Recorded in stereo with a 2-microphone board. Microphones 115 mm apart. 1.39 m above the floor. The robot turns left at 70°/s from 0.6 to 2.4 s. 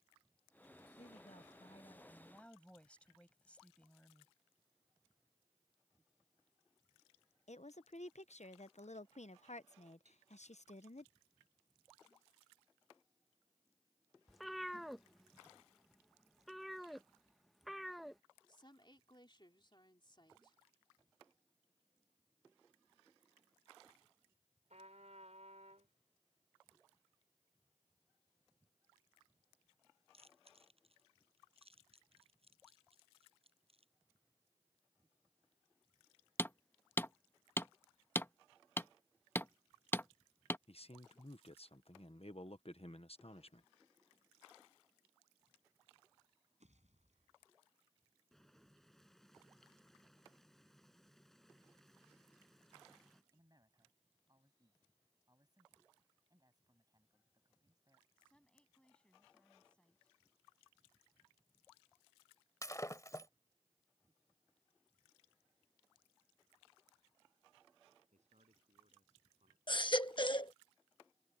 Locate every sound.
1.0 s a woman speaking: 110° left; by 4.3 s 10° left
7.5 s a woman speaking: 80° left
10.1 s dishes clattering: 80° right
14.3 s a cat meowing: centre (ahead or behind)
18.5 s a woman speaking: 40° left (ahead or behind)
24.7 s a trumpet: 80° right
30.1 s chewing: 55° right (ahead or behind)
36.4 s hammering: 20° left (ahead or behind)
40.7 s a man speaking: 55° left (ahead or behind)
46.6 s a pop: 75° right (ahead or behind)
48.3 s boiling: 5° left (ahead or behind)
53.3 s a man speaking: 35° right (ahead or behind)
58.2 s a woman speaking: 10° left (ahead or behind)
62.6 s breaking glass: 30° left (ahead or behind)
68.1 s a man speaking: 85° right
69.7 s a baby crying: 45° left (ahead or behind)